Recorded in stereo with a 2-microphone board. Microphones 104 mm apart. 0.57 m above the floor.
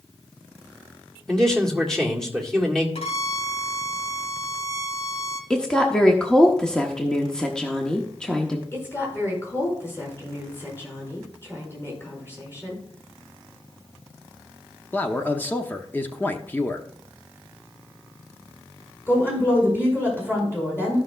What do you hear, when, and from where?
1.3 s a man speaking: 5° left (ahead or behind), 1.8 m
3.0 s a violin: 75° left (ahead or behind), 1.5 m
5.5 s a woman speaking: 10° left (ahead or behind), 1.0 m
8.7 s a woman speaking: 25° left (ahead or behind), 5.5 m
14.9 s a man speaking: 20° left (ahead or behind), 0.7 m
19.1 s a woman speaking: 25° left (ahead or behind), 5.5 m